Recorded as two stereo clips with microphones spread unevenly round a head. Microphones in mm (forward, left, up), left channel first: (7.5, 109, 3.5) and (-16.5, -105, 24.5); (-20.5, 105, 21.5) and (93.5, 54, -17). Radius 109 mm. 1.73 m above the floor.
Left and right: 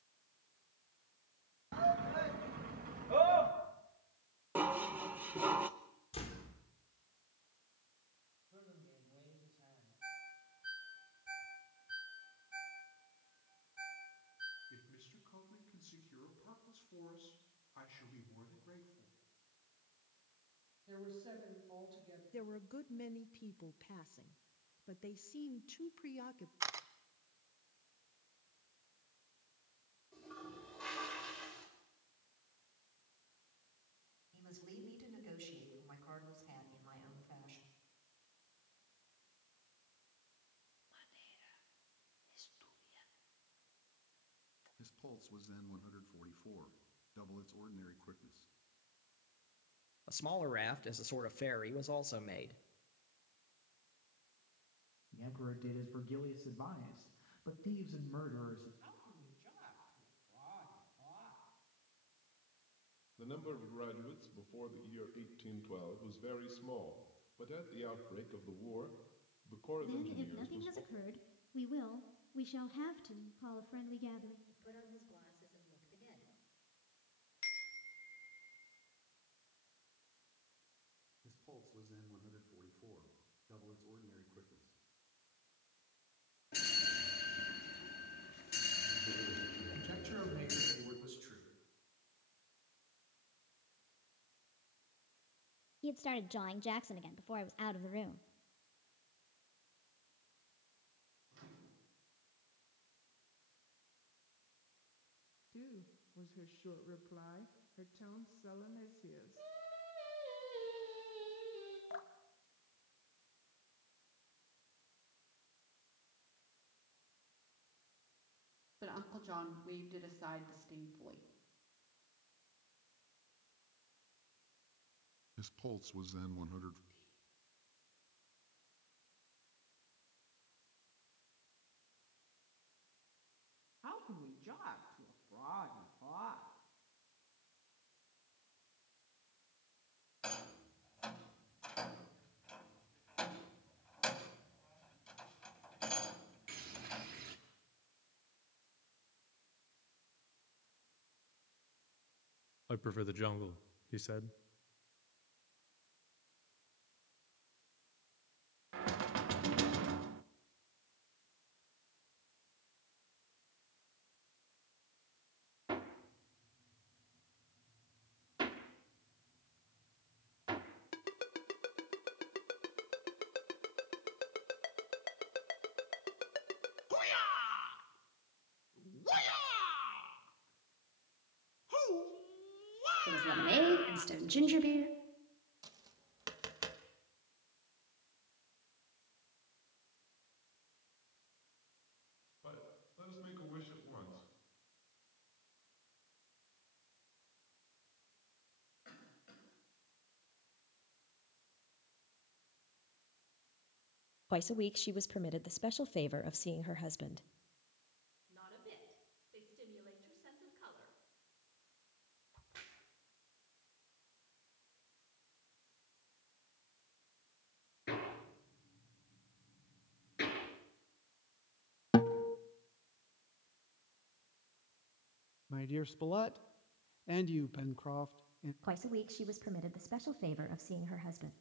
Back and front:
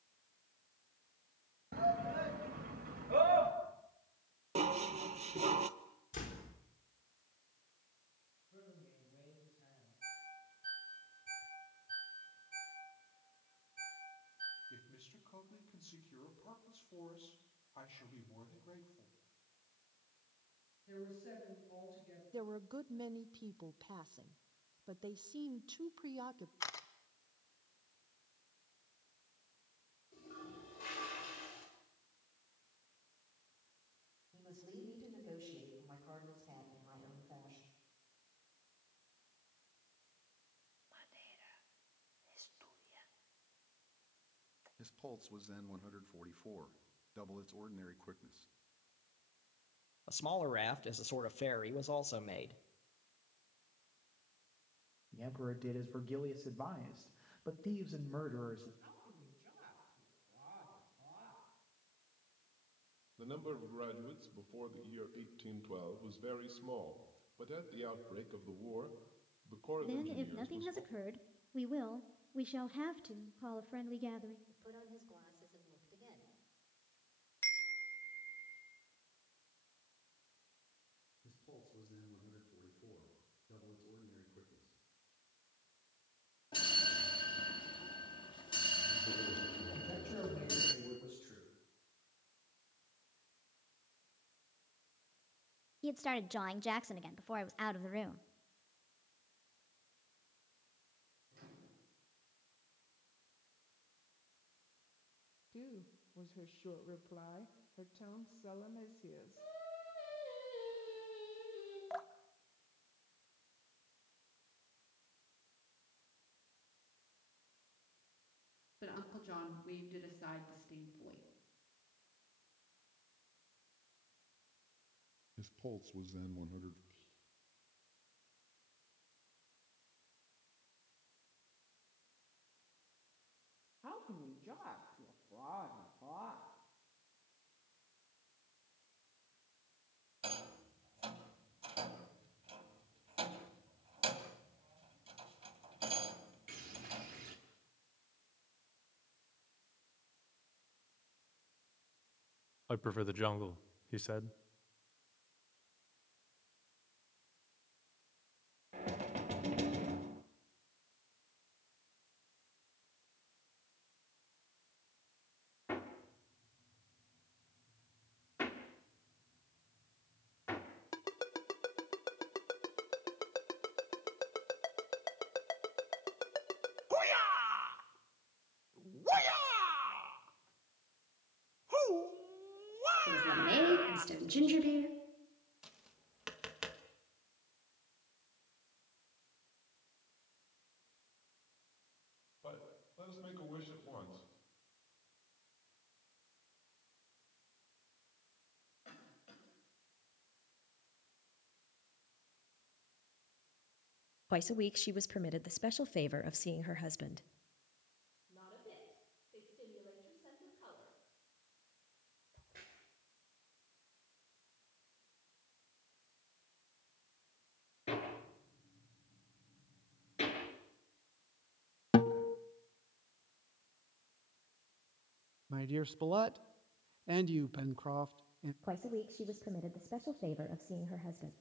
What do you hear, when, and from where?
1.7 s a shout: 60° right, 2.5 m; by 3.5 s 35° right, 3 m
4.5 s dishes clattering: 30° right, 0.9 m
6.1 s a door slam: 150° left, 4 m
8.5 s a man speaking: 165° right, 9 m
10.0 s a ringtone: 10° right, 7 m
14.7 s a man speaking: 115° left, 5 m
20.9 s a woman speaking: 165° right, 10 m
22.3 s a woman speaking: 40° left, 0.9 m
26.6 s a camera shutter: 165° right, 0.6 m
30.1 s a toilet flushing: 170° left, 6.5 m
34.3 s a woman speaking: 100° right, 9 m
40.9 s whispering: 50° left, 4 m
44.8 s a man speaking: 65° left, 1.8 m
50.1 s a man speaking: 135° left, 1.0 m
55.1 s a man speaking: 70° left, 2.5 m
58.8 s a woman speaking: 40° right, 5.5 m
63.2 s a man speaking: 20° left, 3.5 m
69.8 s a woman speaking: 60° left, 1.4 m
74.5 s a woman speaking: 35° left, 7.5 m
77.4 s a chime: 85° left, 4.5 m
81.2 s a man speaking: 175° right, 4.5 m
86.5 s a bell: 130° left, 1.9 m
89.7 s a man speaking: 125° right, 9 m
95.8 s a woman speaking: 115° left, 0.5 m
101.3 s a microwave: 60° right, 5 m
105.5 s a woman speaking: 120° left, 1.6 m
109.4 s singing: 155° right, 8 m
111.9 s dripping: 85° left, 1.6 m
118.8 s a woman speaking: 170° right, 4.5 m
125.4 s a man speaking: 75° right, 0.7 m
126.9 s whispering: 135° left, 5.5 m
133.8 s a woman speaking: 115° right, 2 m
140.2 s a rattle: 10° right, 1.7 m
146.5 s a bird: 60° right, 2.0 m
152.7 s a man speaking: 105° left, 0.6 m
158.7 s knocking: 85° right, 0.6 m
165.7 s hammering: 155° right, 1.6 m
170.9 s a ringtone: 125° left, 1.1 m
176.9 s a shout: 50° left, 2 m
183.1 s a woman speaking: 50° right, 3.5 m
185.6 s tapping: 140° right, 1.0 m
192.4 s a man speaking: 115° left, 9.5 m
198.8 s a cough: 135° left, 10 m
204.3 s a woman speaking: 150° left, 0.6 m
208.3 s a woman speaking: 135° right, 7.5 m
212.3 s a crack: 75° right, 3.5 m
217.9 s hammering: 130° left, 7.5 m
221.9 s a guitar: 155° left, 0.6 m
225.5 s a man speaking: 25° left, 0.5 m
228.6 s a woman speaking: 110° right, 1.1 m